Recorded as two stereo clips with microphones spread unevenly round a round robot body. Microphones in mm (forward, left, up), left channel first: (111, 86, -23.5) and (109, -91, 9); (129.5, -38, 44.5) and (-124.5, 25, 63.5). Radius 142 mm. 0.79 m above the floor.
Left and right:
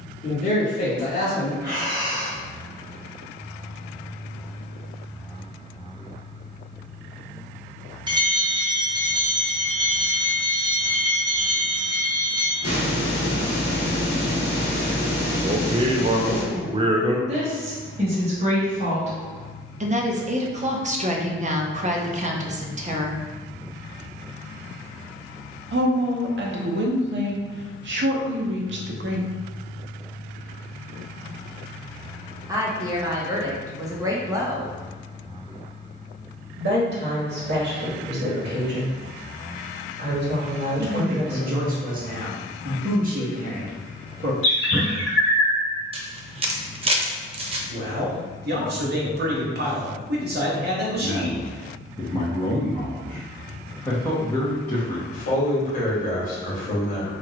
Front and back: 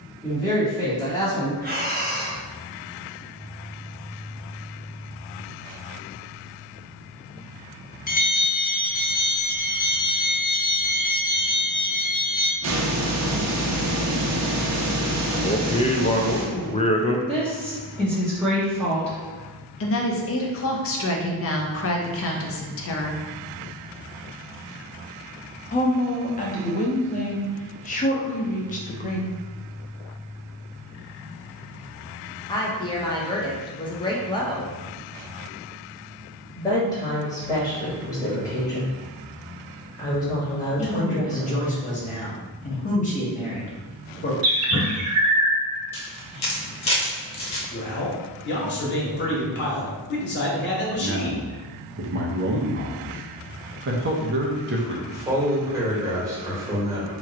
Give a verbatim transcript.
Been very faked. I asked my... Okay, Marshal, we're going... This is his great fault. And that is eight o'clock striking now, cried the Countess in terror. Homo and Gwynplaine shortly reached the great... I fear my verdict was a great blow. Bedtime especially was their occasion. I was not allowed to undress where Joyce was now, and whom she had married. Or... Well, the officer being a pretty good pilot, we decided to have that machine. Now, with my growing knowledge, I felt very different. The following paragraphs are from memory.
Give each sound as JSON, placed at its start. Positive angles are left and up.
{"t": 0.2, "sound": "a man speaking", "azimuth_deg": 65, "distance_m": 1.5}
{"t": 1.6, "sound": "breathing", "azimuth_deg": -170, "distance_m": 0.9}
{"t": 8.1, "sound": "a bell", "azimuth_deg": -25, "distance_m": 1.0}
{"t": 12.6, "sound": "a hiss", "azimuth_deg": 135, "distance_m": 0.9}
{"t": 15.4, "sound": "a man speaking", "azimuth_deg": -40, "distance_m": 0.5}
{"t": 17.3, "sound": "a woman speaking", "azimuth_deg": -85, "distance_m": 1.0}
{"t": 19.8, "sound": "a woman speaking", "azimuth_deg": -35, "distance_m": 0.8}
{"t": 25.7, "sound": "a woman speaking", "azimuth_deg": -70, "distance_m": 0.8}
{"t": 32.5, "sound": "a woman speaking", "azimuth_deg": -20, "distance_m": 0.9}
{"t": 36.6, "sound": "a woman speaking", "azimuth_deg": -85, "distance_m": 1.3}
{"t": 40.8, "sound": "a man speaking", "azimuth_deg": -60, "distance_m": 1.2}
{"t": 44.4, "sound": "a bird", "azimuth_deg": 125, "distance_m": 1.0}
{"t": 45.9, "sound": "a camera shutter", "azimuth_deg": -80, "distance_m": 0.6}
{"t": 47.7, "sound": "a man speaking", "azimuth_deg": -60, "distance_m": 1.4}
{"t": 50.9, "sound": "a man speaking", "azimuth_deg": 150, "distance_m": 0.8}
{"t": 55.1, "sound": "a man speaking", "azimuth_deg": 85, "distance_m": 1.6}